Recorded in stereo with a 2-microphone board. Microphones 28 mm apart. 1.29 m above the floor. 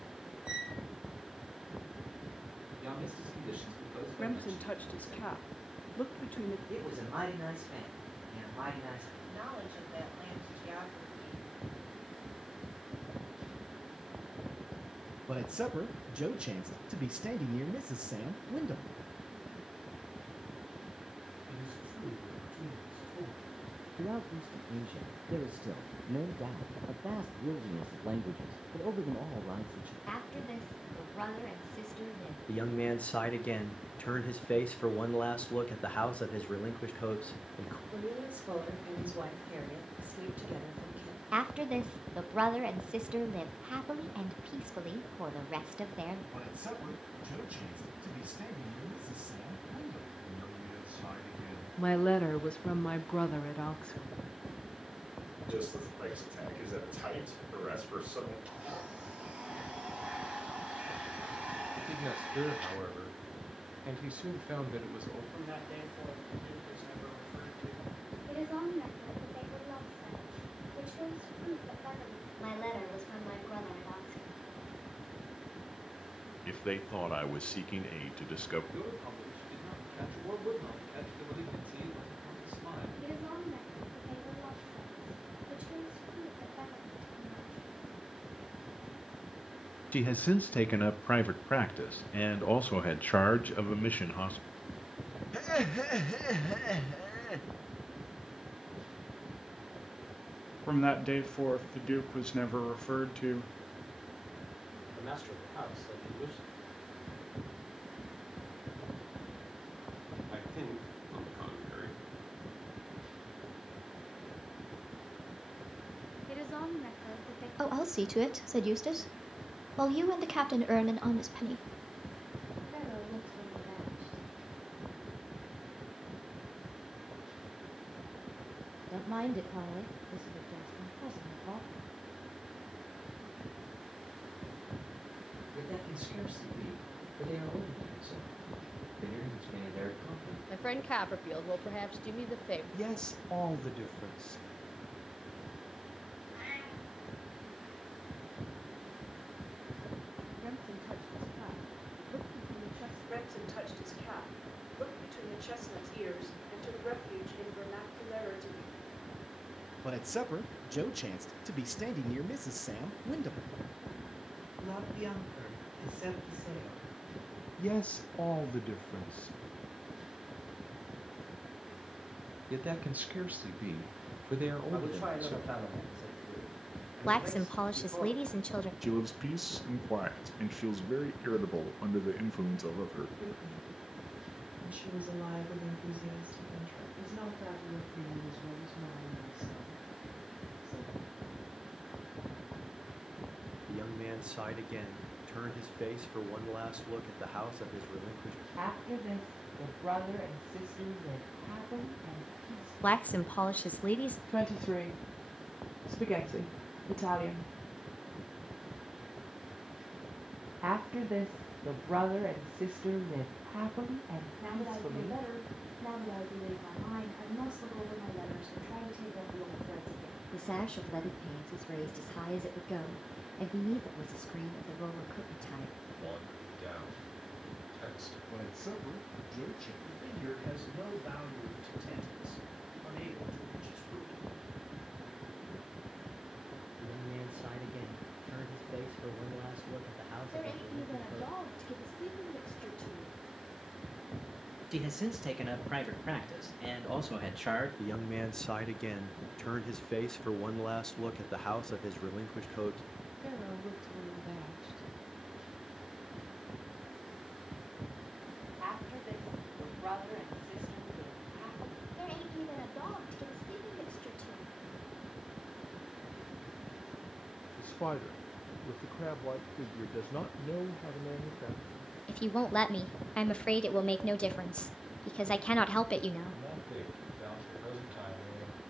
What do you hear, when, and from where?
0.5 s a squeak: 35° right (ahead or behind), 3 m
2.8 s a man speaking: 45° right (ahead or behind), 4.5 m
4.2 s a woman speaking: 70° left (ahead or behind), 1.1 m
6.7 s a man speaking: 65° right (ahead or behind), 4 m
9.2 s a woman speaking: 85° right, 6 m
15.3 s a man speaking: 35° right (ahead or behind), 1.0 m
21.5 s a man speaking: 85° right, 6.5 m
24.0 s a man speaking: 60° right (ahead or behind), 0.7 m
30.1 s a woman speaking: 20° left (ahead or behind), 2.5 m
32.5 s a man speaking: 50° left (ahead or behind), 1.5 m
37.9 s a woman speaking: 80° right, 4 m
41.3 s a woman speaking: 35° right (ahead or behind), 1.1 m
46.3 s a man speaking: 60° right (ahead or behind), 8 m
50.3 s a man speaking: 60° right (ahead or behind), 8 m
51.8 s a woman speaking: 45° left (ahead or behind), 0.7 m
55.4 s a man speaking: 55° right (ahead or behind), 7.5 m
58.5 s a blender: 55° right (ahead or behind), 7 m
61.8 s a man speaking: 55° right (ahead or behind), 1.5 m
65.3 s a man speaking: 60° right (ahead or behind), 4.5 m
68.3 s a woman speaking: 50° right (ahead or behind), 5.5 m
72.4 s a woman speaking: 45° left (ahead or behind), 3.5 m
76.5 s a man speaking: 45° left (ahead or behind), 1.0 m
78.7 s a man speaking: 80° right, 3.5 m
83.0 s a woman speaking: 45° right (ahead or behind), 4 m
89.9 s a man speaking: 75° left (ahead or behind), 0.8 m
95.3 s laughter: 30° left (ahead or behind), 0.7 m
100.7 s a man speaking: 25° left (ahead or behind), 1.3 m
104.9 s a man speaking: 10° right (ahead or behind), 5 m
110.3 s a man speaking: 35° right (ahead or behind), 3.5 m
116.3 s a woman speaking: 30° left (ahead or behind), 1.0 m
117.6 s a woman speaking: 15° right (ahead or behind), 1.1 m
122.7 s a woman speaking: 75° right (ahead or behind), 6.5 m
128.9 s a woman speaking: 40° right (ahead or behind), 1.1 m
135.6 s a man speaking: 50° right (ahead or behind), 4.5 m
140.5 s a woman speaking: 45° left (ahead or behind), 0.7 m
142.7 s a man speaking: 30° left (ahead or behind), 1.2 m
146.3 s a cat meowing: 60° right (ahead or behind), 7 m
150.4 s a woman speaking: 80° right, 1.1 m
153.1 s a woman speaking: 5° left (ahead or behind), 5.5 m
159.8 s a man speaking: centre (ahead or behind), 0.8 m
164.6 s a man speaking: 45° right (ahead or behind), 5 m
167.6 s a man speaking: 50° left (ahead or behind), 0.9 m
172.5 s a man speaking: 80° right, 1.3 m
174.7 s a man speaking: 30° right (ahead or behind), 3 m
177.1 s a woman speaking: 40° left (ahead or behind), 0.7 m
178.8 s a man speaking: 5° right (ahead or behind), 0.8 m
183.2 s a woman speaking: 60° right (ahead or behind), 6.5 m
187.0 s a woman speaking: 35° right (ahead or behind), 2 m
193.7 s a man speaking: 45° right (ahead or behind), 1.1 m
198.6 s a woman speaking: 65° right (ahead or behind), 2 m
202.8 s a woman speaking: 65° left (ahead or behind), 0.8 m
204.3 s a woman speaking: 25° left (ahead or behind), 1.4 m
210.6 s a woman speaking: 65° right (ahead or behind), 1.1 m
214.4 s a woman speaking: 45° right (ahead or behind), 4 m
220.3 s a woman speaking: 45° left (ahead or behind), 1.1 m
225.9 s a man speaking: 10° right (ahead or behind), 5.5 m
228.3 s a man speaking: 5° left (ahead or behind), 1.6 m
229.8 s a man speaking: 40° right (ahead or behind), 6 m
236.8 s a man speaking: 65° right (ahead or behind), 0.9 m
240.3 s a woman speaking: 45° left (ahead or behind), 1.4 m
244.7 s a man speaking: 15° right (ahead or behind), 2.0 m
247.8 s a man speaking: 20° left (ahead or behind), 0.6 m
253.2 s a woman speaking: 15° right (ahead or behind), 1.4 m
258.6 s a woman speaking: 60° right (ahead or behind), 7.5 m
262.0 s a woman speaking: 50° left (ahead or behind), 3 m
267.6 s a man speaking: 75° left (ahead or behind), 0.5 m
272.1 s a woman speaking: 40° left (ahead or behind), 0.8 m
276.3 s a man speaking: 60° right (ahead or behind), 5.5 m